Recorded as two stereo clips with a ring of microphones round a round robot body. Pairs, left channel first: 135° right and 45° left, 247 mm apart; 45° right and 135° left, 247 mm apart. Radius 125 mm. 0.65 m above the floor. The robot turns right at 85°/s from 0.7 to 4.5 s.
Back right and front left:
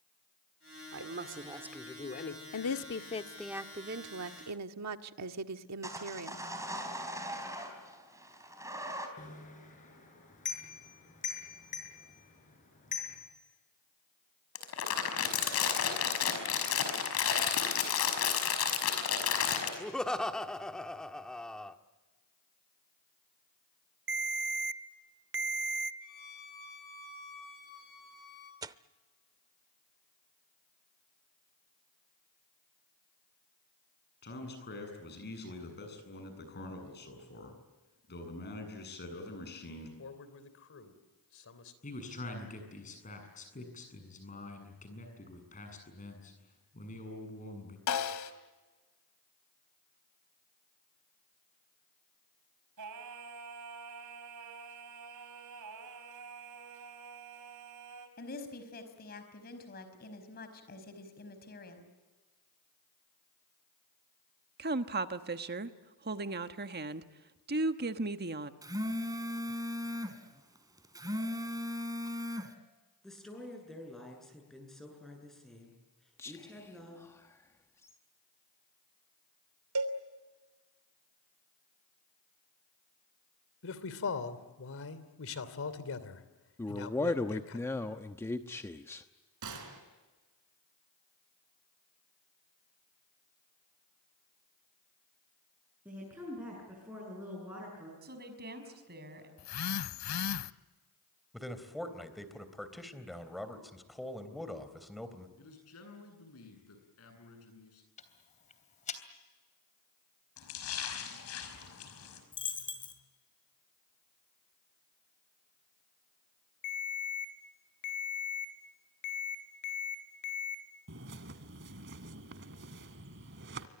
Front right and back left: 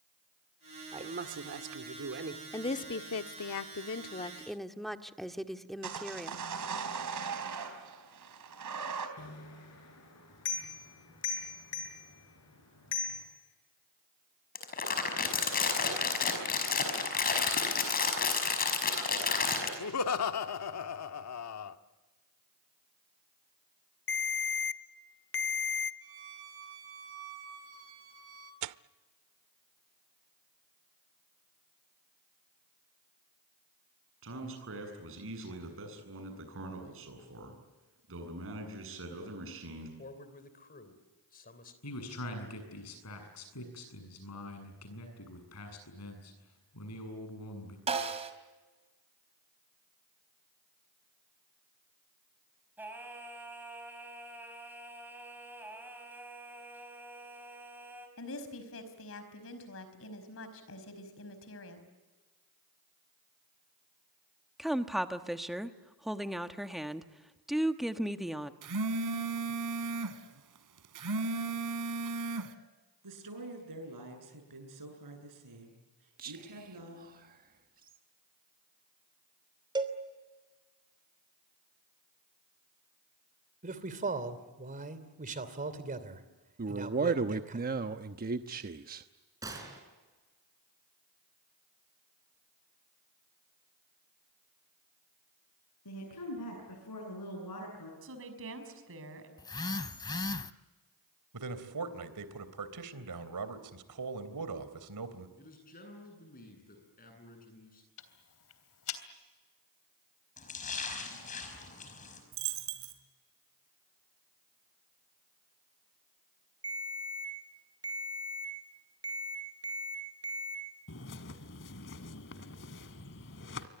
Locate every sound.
0.9 s a man speaking: 65° left, 2.5 m; by 2.4 s 165° right, 2.5 m
2.5 s a woman speaking: 125° right, 1.4 m; by 6.4 s 45° left, 1.4 m
5.8 s sawing: 125° left, 4 m
9.2 s a bicycle bell: 75° right, 7 m
14.6 s crumpling: 100° right, 5.5 m
19.8 s laughter: 50° right, 1.4 m
24.1 s a ringtone: straight ahead, 0.9 m
26.0 s a violin: 170° left, 4.5 m
28.6 s tearing paper: 120° left, 0.5 m
34.2 s a man speaking: 175° left, 8 m
40.0 s a man speaking: 100° right, 3 m
41.8 s a man speaking: 75° right, 7.5 m
47.9 s a snare drum: 160° right, 2.5 m
52.8 s singing: 50° left, 4 m
58.2 s a woman speaking: 80° right, 5 m
64.6 s a woman speaking: 45° left, 1.3 m
68.6 s a phone buzzing: 120° left, 2 m
73.0 s a woman speaking: 135° left, 8 m
76.2 s whispering: 155° left, 1.3 m
79.8 s a cowbell: 65° left, 3 m
83.6 s a man speaking: 170° right, 2.5 m
86.6 s a man speaking: 150° left, 1.0 m
89.4 s a gunshot: 60° left, 4.5 m
95.8 s a woman speaking: 40° right, 8.5 m
98.0 s a woman speaking: 95° left, 5.5 m
99.4 s a phone buzzing: 120° right, 0.8 m
101.3 s a man speaking: 135° left, 3 m
105.4 s a man speaking: 100° right, 9 m
108.0 s ticking: 70° right, 3 m
110.4 s a splash: 105° right, 5.5 m
112.3 s a dropped coin: 155° left, 4.5 m
116.6 s a ringtone: 150° right, 5 m
120.9 s a bird: straight ahead, 1.6 m